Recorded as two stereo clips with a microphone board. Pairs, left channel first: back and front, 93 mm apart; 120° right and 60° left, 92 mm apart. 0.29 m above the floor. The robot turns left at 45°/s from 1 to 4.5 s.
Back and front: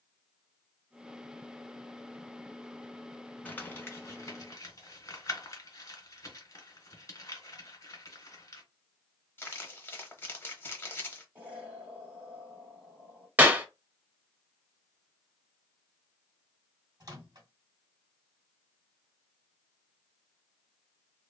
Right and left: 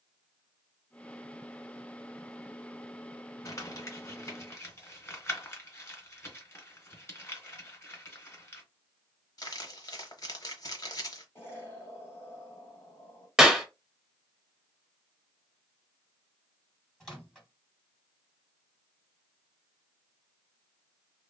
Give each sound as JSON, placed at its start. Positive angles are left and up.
{"t": 3.5, "sound": "crumpling", "azimuth_deg": -115, "distance_m": 1.2}
{"t": 9.4, "sound": "crumpling", "azimuth_deg": -125, "distance_m": 0.7}
{"t": 11.3, "sound": "an explosion", "azimuth_deg": -70, "distance_m": 1.4}
{"t": 13.4, "sound": "a clap", "azimuth_deg": -15, "distance_m": 0.7}
{"t": 17.0, "sound": "a microwave", "azimuth_deg": -35, "distance_m": 1.5}